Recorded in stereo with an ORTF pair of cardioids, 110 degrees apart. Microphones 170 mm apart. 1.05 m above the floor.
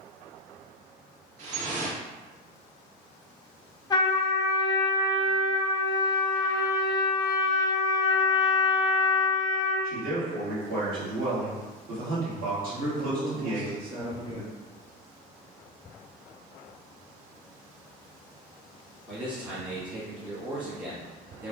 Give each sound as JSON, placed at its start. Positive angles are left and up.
{"t": 1.4, "sound": "dripping", "azimuth_deg": -50, "distance_m": 0.7}
{"t": 3.9, "sound": "a trumpet", "azimuth_deg": 25, "distance_m": 0.6}
{"t": 9.8, "sound": "a man speaking", "azimuth_deg": -65, "distance_m": 1.7}
{"t": 12.7, "sound": "a man speaking", "azimuth_deg": -30, "distance_m": 1.7}
{"t": 19.1, "sound": "a man speaking", "azimuth_deg": -30, "distance_m": 1.3}